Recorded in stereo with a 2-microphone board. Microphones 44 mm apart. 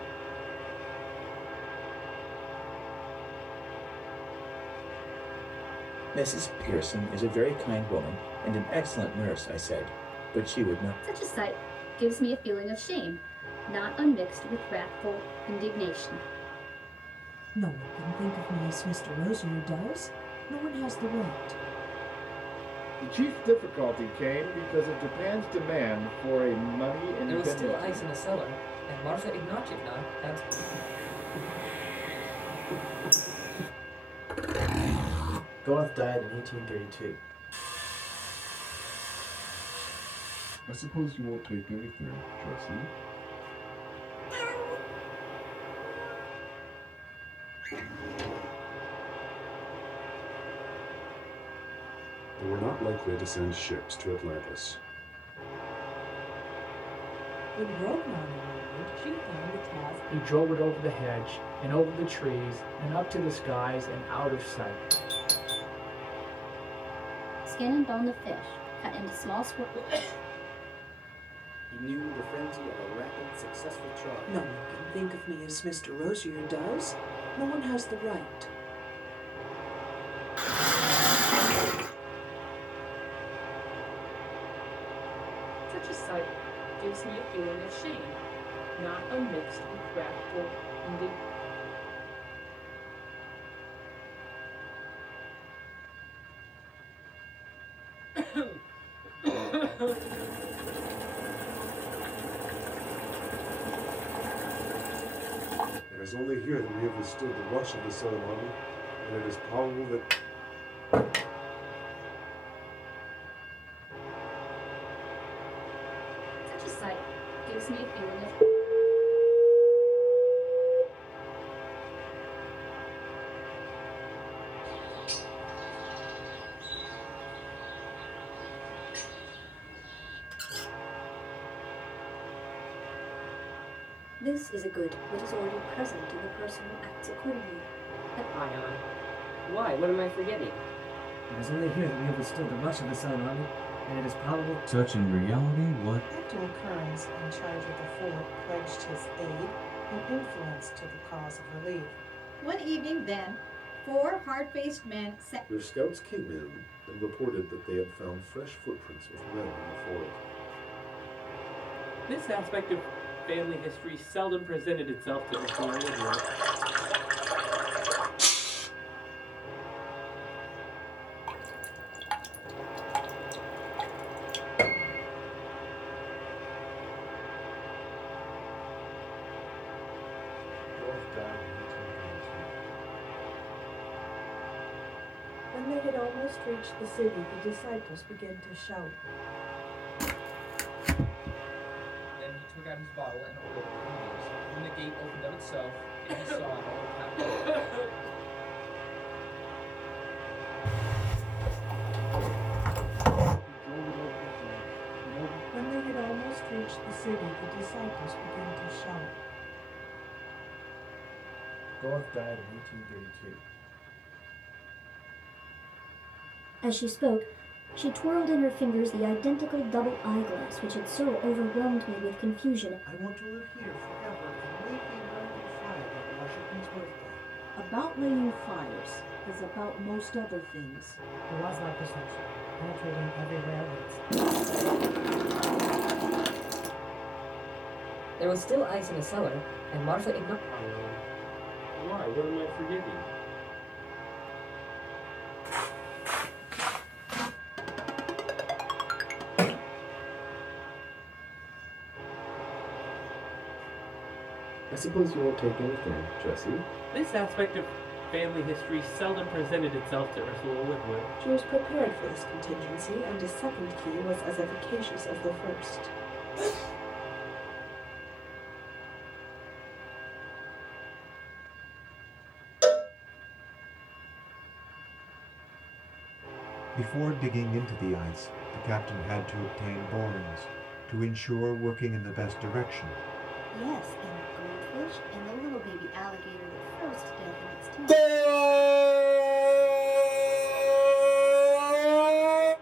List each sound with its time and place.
6.1 s a man speaking: 10° right (ahead or behind), 1.7 m
11.0 s a woman speaking: 20° left (ahead or behind), 1.1 m
17.6 s a woman speaking: 5° left (ahead or behind), 1.5 m
23.0 s a man speaking: 40° right (ahead or behind), 1.4 m
27.3 s a man speaking: 5° left (ahead or behind), 1.8 m
30.5 s a bird: 40° right (ahead or behind), 0.7 m
34.3 s a zipper: 20° right (ahead or behind), 1.2 m
35.6 s a man speaking: 15° left (ahead or behind), 1.4 m
37.5 s sawing: 55° right (ahead or behind), 1.3 m
40.7 s a man speaking: 20° left (ahead or behind), 1.9 m
44.3 s a cat meowing: 40° left (ahead or behind), 1.3 m
47.6 s a drawer: 5° left (ahead or behind), 1.2 m
52.4 s a man speaking: 15° right (ahead or behind), 1.7 m
57.6 s a woman speaking: 5° right (ahead or behind), 1.8 m
60.1 s a man speaking: 20° left (ahead or behind), 1.1 m
64.9 s a doorbell: 20° right (ahead or behind), 1.5 m
67.5 s a woman speaking: 20° left (ahead or behind), 1.5 m
69.7 s a sneeze: 20° right (ahead or behind), 1.5 m
71.7 s a man speaking: 10° left (ahead or behind), 1.1 m
74.3 s a woman speaking: centre (ahead or behind), 1.2 m
80.4 s a whoosh: 30° right (ahead or behind), 0.5 m
85.7 s a woman speaking: centre (ahead or behind), 1.8 m
98.2 s a cough: 25° left (ahead or behind), 1.1 m
99.9 s boiling: 70° right (ahead or behind), 1.1 m
105.9 s a man speaking: centre (ahead or behind), 1.1 m
110.1 s tapping: 10° right (ahead or behind), 1.7 m
116.5 s a woman speaking: 15° left (ahead or behind), 1.5 m
118.4 s an alarm: 15° left (ahead or behind), 1.2 m
124.6 s a bird: 35° right (ahead or behind), 1.7 m
130.3 s a squeak: 20° right (ahead or behind), 0.7 m
134.2 s a woman speaking: 20° left (ahead or behind), 1.3 m
138.3 s a man speaking: 35° right (ahead or behind), 2.0 m
141.3 s a man speaking: 10° left (ahead or behind), 1.6 m
144.7 s a man speaking: 10° left (ahead or behind), 1.3 m
146.1 s a woman speaking: 5° right (ahead or behind), 1.8 m
152.4 s a woman speaking: 5° right (ahead or behind), 1.5 m
155.5 s a man speaking: 5° left (ahead or behind), 1.1 m
162.1 s a man speaking: 10° left (ahead or behind), 1.3 m
165.3 s a running tap: 20° right (ahead or behind), 0.8 m
168.2 s breaking glass: 5° right (ahead or behind), 1.2 m
171.3 s dripping: 20° right (ahead or behind), 0.6 m
174.6 s a piano: 55° left (ahead or behind), 0.8 m
180.8 s a man speaking: 10° right (ahead or behind), 2 m
185.5 s a woman speaking: 30° right (ahead or behind), 1.6 m
190.0 s tearing paper: 10° left (ahead or behind), 0.6 m
192.2 s a man speaking: 20° left (ahead or behind), 1.7 m
196.1 s a cough: 15° left (ahead or behind), 1.1 m
200.7 s a zipper: 20° left (ahead or behind), 2 m
203.5 s a man speaking: 40° right (ahead or behind), 2 m
205.5 s a woman speaking: 5° right (ahead or behind), 2.5 m
211.8 s a man speaking: 40° left (ahead or behind), 1.7 m
216.6 s a woman speaking: 25° right (ahead or behind), 1.8 m
222.8 s a man speaking: 15° left (ahead or behind), 1.5 m
227.6 s a woman speaking: 35° left (ahead or behind), 1.3 m
231.3 s a man speaking: 40° left (ahead or behind), 1.6 m
234.1 s a splash: 5° left (ahead or behind), 1.5 m
238.2 s a man speaking: 25° right (ahead or behind), 1.7 m
240.4 s a man speaking: 25° right (ahead or behind), 1.3 m
245.4 s footsteps: 80° right, 0.6 m; by 247.4 s 10° left (ahead or behind), 0.9 m
247.6 s a ringtone: centre (ahead or behind), 0.6 m
249.4 s a thud: 60° left (ahead or behind), 0.6 m
254.7 s a man speaking: 10° left (ahead or behind), 1.1 m
256.9 s a man speaking: 25° right (ahead or behind), 1.1 m
261.2 s a woman speaking: 5° left (ahead or behind), 1.2 m
266.4 s a sneeze: 15° right (ahead or behind), 2.0 m
272.6 s a cowbell: 30° right (ahead or behind), 0.9 m
276.8 s a man speaking: 10° left (ahead or behind), 1.1 m
283.5 s a woman speaking: 20° right (ahead or behind), 1.1 m
287.9 s a shout: 5° left (ahead or behind), 1.5 m